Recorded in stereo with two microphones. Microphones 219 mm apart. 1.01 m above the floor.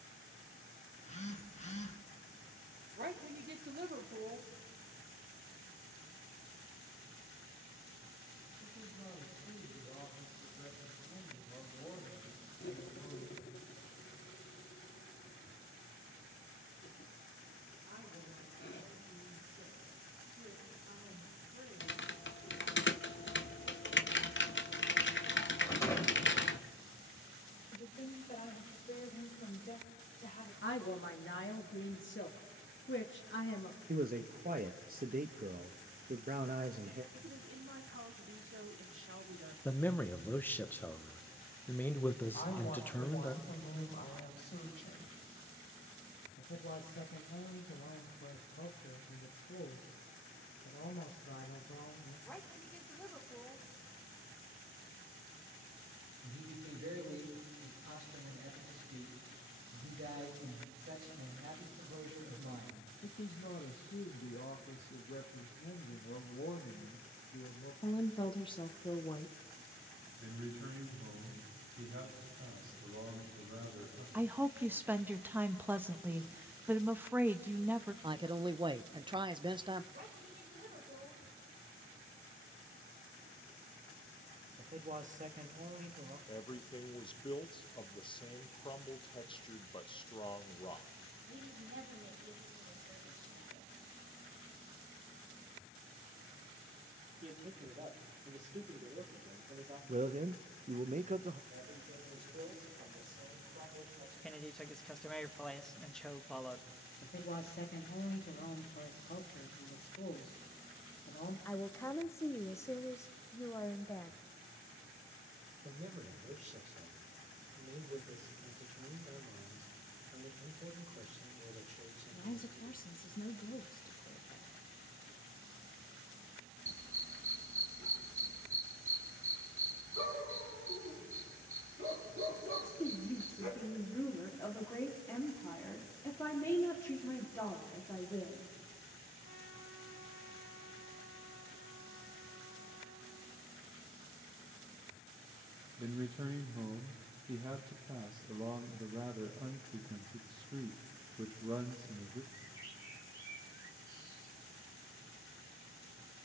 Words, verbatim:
Right when you get to Liverpool. This is not a crazy office that depends on orders. I was nineteen six. I'm three. The things that I have spared him from death to have it. I wore my Nile green silk, which I am a... She was a quiet, sedate girl with brown eyes and hair. If it is in my power to do so, it shall be done. The memory of those ships, however, remained with us I and determined that... for whom I am searching. If it was second only to one for its culture and its schools, it almost rivals Rome in its... Right when you get to Liverpool. And he became very weak and cost him an effort to speak, and he died in such an unhappy composure of mind. It does not assume the office of reprehending or warning to a more... Helen felt herself grow white. In returning home, he had to pass along the rather... I hope you spend your time pleasantly, but I'm afraid you never... I could only wait and try as best I... Right when you get to Liverpool. If it was second only to Rome... Everything was built of the same crumble-textured but strong rock. Ladies never make gifts to the servants, Shadow. He had taken it up and was stooping to look again when his eye... Well then, we will make up the... Everything was built of the same crumble-textured... Kennedy took his customary place, and Cho followed. If it was second only to Rome for its culture and its schools, it all... I will come and see you as soon as you are in bed. The memory of those ships, however, remained with us and determined our minds on the important question where the church... Eliza Parsons is no ghost, declared Beth. What's the use of being ruler of a great empire if I may not treat my daughter as I will? In returning home, he had to pass along the rather unfrequented street which runs in the...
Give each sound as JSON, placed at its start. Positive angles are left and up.
{"t": 0.9, "sound": "a phone buzzing", "side_deg": 30, "distance_m": 1.4}
{"t": 3.0, "sound": "a woman speaking", "side_deg": -50, "distance_m": 1.8}
{"t": 8.6, "sound": "a man speaking", "side_deg": 5, "distance_m": 6.0}
{"t": 12.6, "sound": "cutlery clinking", "side_deg": 55, "distance_m": 1.1}
{"t": 17.9, "sound": "a woman speaking", "side_deg": -75, "distance_m": 6.5}
{"t": 21.8, "sound": "typing on a keyboard", "side_deg": 60, "distance_m": 0.7}
{"t": 25.6, "sound": "a rattle", "side_deg": 15, "distance_m": 3.0}
{"t": 27.7, "sound": "a woman speaking", "side_deg": 40, "distance_m": 3.5}
{"t": 30.6, "sound": "a woman speaking", "side_deg": 60, "distance_m": 1.7}
{"t": 33.9, "sound": "a man speaking", "side_deg": -40, "distance_m": 0.8}
{"t": 37.1, "sound": "a woman speaking", "side_deg": -70, "distance_m": 1.7}
{"t": 39.6, "sound": "a man speaking", "side_deg": 10, "distance_m": 0.8}
{"t": 42.3, "sound": "a woman speaking", "side_deg": 50, "distance_m": 4.5}
{"t": 46.4, "sound": "a man speaking", "side_deg": 60, "distance_m": 1.3}
{"t": 52.2, "sound": "a woman speaking", "side_deg": 5, "distance_m": 2.5}
{"t": 56.2, "sound": "a man speaking", "side_deg": -85, "distance_m": 5.5}
{"t": 63.0, "sound": "a man speaking", "side_deg": 50, "distance_m": 1.3}
{"t": 67.8, "sound": "a woman speaking", "side_deg": 20, "distance_m": 0.8}
{"t": 70.2, "sound": "a man speaking", "side_deg": -80, "distance_m": 6.5}
{"t": 74.1, "sound": "a woman speaking", "side_deg": -10, "distance_m": 0.7}
{"t": 78.0, "sound": "a man speaking", "side_deg": -20, "distance_m": 0.6}
{"t": 79.9, "sound": "a woman speaking", "side_deg": -45, "distance_m": 5.0}
{"t": 84.6, "sound": "a man speaking", "side_deg": -35, "distance_m": 1.5}
{"t": 86.3, "sound": "a man speaking", "side_deg": 20, "distance_m": 0.8}
{"t": 91.2, "sound": "a woman speaking", "side_deg": -75, "distance_m": 6.5}
{"t": 97.2, "sound": "a man speaking", "side_deg": -35, "distance_m": 3.0}
{"t": 99.9, "sound": "a man speaking", "side_deg": -35, "distance_m": 0.6}
{"t": 101.5, "sound": "a man speaking", "side_deg": -70, "distance_m": 5.0}
{"t": 104.2, "sound": "a man speaking", "side_deg": 0, "distance_m": 1.1}
{"t": 107.0, "sound": "a man speaking", "side_deg": 45, "distance_m": 1.4}
{"t": 111.5, "sound": "a woman speaking", "side_deg": 10, "distance_m": 0.6}
{"t": 115.6, "sound": "a man speaking", "side_deg": -35, "distance_m": 3.0}
{"t": 122.1, "sound": "a woman speaking", "side_deg": 40, "distance_m": 1.3}
{"t": 126.7, "sound": "a dog barking", "side_deg": -80, "distance_m": 4.5}
{"t": 132.5, "sound": "a woman speaking", "side_deg": 15, "distance_m": 2.5}
{"t": 139.2, "sound": "a trumpet", "side_deg": -75, "distance_m": 6.5}
{"t": 145.8, "sound": "a man speaking", "side_deg": -20, "distance_m": 1.2}
{"t": 152.3, "sound": "a bird", "side_deg": -15, "distance_m": 3.0}